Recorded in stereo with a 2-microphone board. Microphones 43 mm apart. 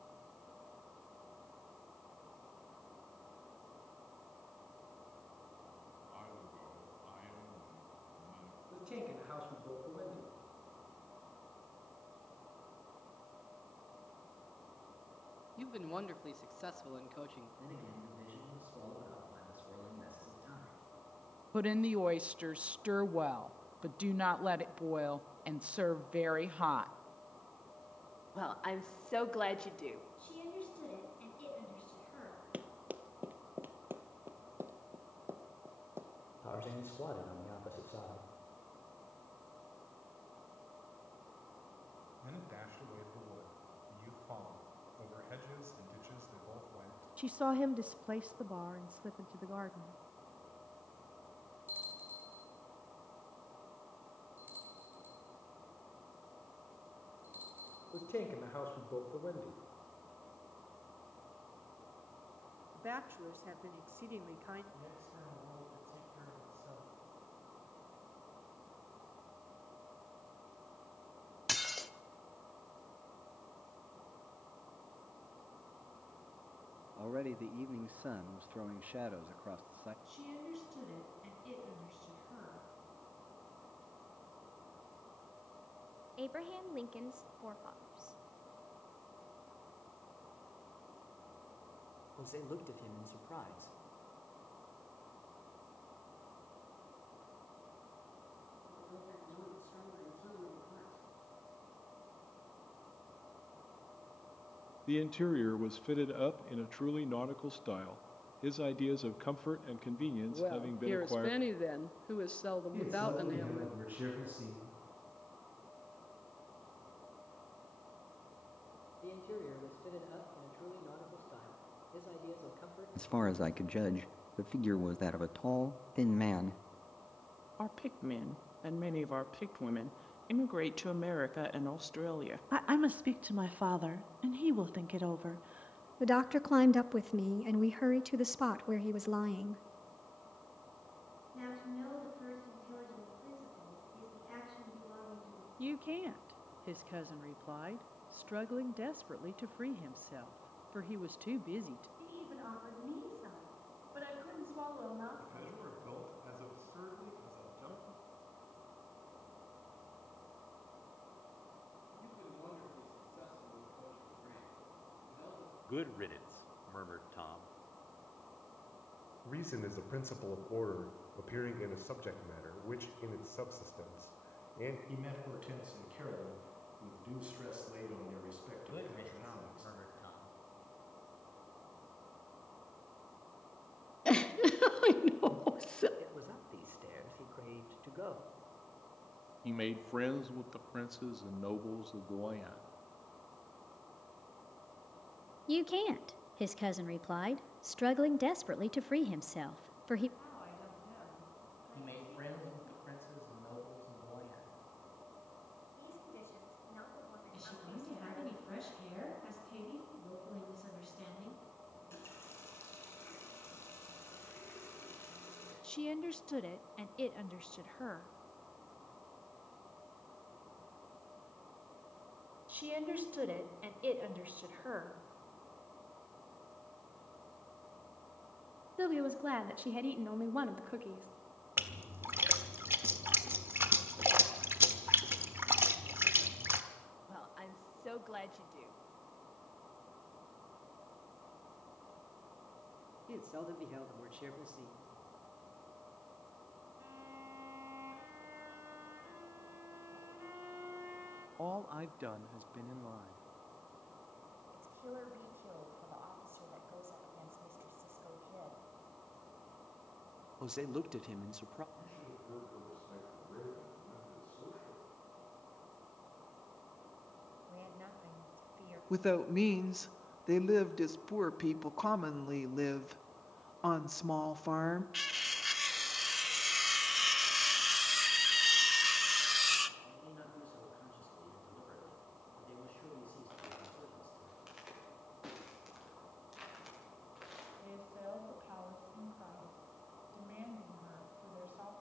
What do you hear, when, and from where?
6.0 s a man speaking: 20° right (ahead or behind), 4.5 m
8.7 s a man speaking: 20° right (ahead or behind), 8.5 m
15.6 s a man speaking: 10° left (ahead or behind), 1.1 m
17.6 s a man speaking: 40° right (ahead or behind), 9 m
21.5 s a woman speaking: 25° right (ahead or behind), 0.5 m
28.4 s a woman speaking: 20° left (ahead or behind), 1.3 m
30.2 s a woman speaking: 30° left (ahead or behind), 7.5 m
32.5 s running footsteps: 35° right (ahead or behind), 1.0 m; by 36.3 s 65° right (ahead or behind), 2 m
36.4 s a man speaking: 65° left (ahead or behind), 2.5 m
42.2 s a man speaking: 75° right (ahead or behind), 3.5 m
47.2 s a woman speaking: 30° right (ahead or behind), 0.8 m
51.7 s a bell: 50° right (ahead or behind), 4.5 m
57.9 s a man speaking: 70° left (ahead or behind), 2.5 m
62.8 s a woman speaking: 60° right (ahead or behind), 1.3 m
64.7 s a man speaking: 75° right (ahead or behind), 4 m
71.5 s dishes clattering: centre (ahead or behind), 0.8 m
77.0 s a man speaking: 35° right (ahead or behind), 0.7 m
80.0 s a woman speaking: 5° right (ahead or behind), 4.5 m
86.2 s a woman speaking: 15° right (ahead or behind), 0.9 m
92.2 s a man speaking: 60° left (ahead or behind), 2 m
98.7 s a woman speaking: 55° left (ahead or behind), 9 m
104.9 s a man speaking: 20° left (ahead or behind), 0.8 m
110.3 s a woman speaking: 30° left (ahead or behind), 0.8 m
112.7 s a man speaking: 30° right (ahead or behind), 7.5 m
119.0 s a man speaking: 55° left (ahead or behind), 2.5 m
123.0 s a man speaking: 25° left (ahead or behind), 0.7 m
127.6 s a woman speaking: 5° left (ahead or behind), 0.7 m
132.5 s a woman speaking: 35° right (ahead or behind), 0.8 m
136.0 s a woman speaking: 5° right (ahead or behind), 0.7 m
141.3 s a woman speaking: 5° right (ahead or behind), 9 m
145.6 s a woman speaking: 40° right (ahead or behind), 0.7 m
152.0 s a woman speaking: 60° right (ahead or behind), 5 m
155.2 s a man speaking: 80° right, 4.5 m
162.0 s a man speaking: 75° left (ahead or behind), 9.5 m
165.7 s a man speaking: 60° left (ahead or behind), 1.0 m
169.2 s a man speaking: 70° left (ahead or behind), 2 m
174.9 s a man speaking: 30° right (ahead or behind), 6.5 m
178.7 s a man speaking: 75° left (ahead or behind), 3 m
184.1 s a giggle: 20° left (ahead or behind), 1.1 m
186.0 s a man speaking: 50° right (ahead or behind), 2.5 m
189.4 s a man speaking: 5° right (ahead or behind), 1.2 m
195.5 s a woman speaking: centre (ahead or behind), 0.6 m
200.2 s a woman speaking: 35° left (ahead or behind), 7.5 m
201.7 s a man speaking: 65° left (ahead or behind), 4.5 m
205.8 s a woman speaking: 75° left (ahead or behind), 4.5 m
207.3 s a woman speaking: 10° left (ahead or behind), 9 m
211.7 s a running tap: 75° left (ahead or behind), 4 m
215.6 s a woman speaking: 20° left (ahead or behind), 0.7 m
222.5 s a woman speaking: 40° right (ahead or behind), 2 m
228.8 s a woman speaking: 40° right (ahead or behind), 1.5 m
231.6 s a splash: 65° right (ahead or behind), 1.3 m
237.1 s a woman speaking: centre (ahead or behind), 1.1 m
243.1 s a man speaking: 25° right (ahead or behind), 1.8 m
246.8 s a violin: 80° right, 3 m
251.4 s a man speaking: 35° right (ahead or behind), 0.7 m
254.5 s a woman speaking: 65° right (ahead or behind), 3.5 m
260.4 s a man speaking: 15° right (ahead or behind), 1.1 m
261.8 s a man speaking: 30° left (ahead or behind), 8 m
267.5 s a woman speaking: 50° right (ahead or behind), 3 m
268.9 s a woman speaking: 5° left (ahead or behind), 0.8 m
274.9 s cutlery clinking: centre (ahead or behind), 0.8 m
279.8 s a man speaking: 35° left (ahead or behind), 10 m
283.3 s footsteps: 15° right (ahead or behind), 9 m; by 287.5 s 5° right (ahead or behind), 10.5 m
287.6 s a woman speaking: 45° right (ahead or behind), 5 m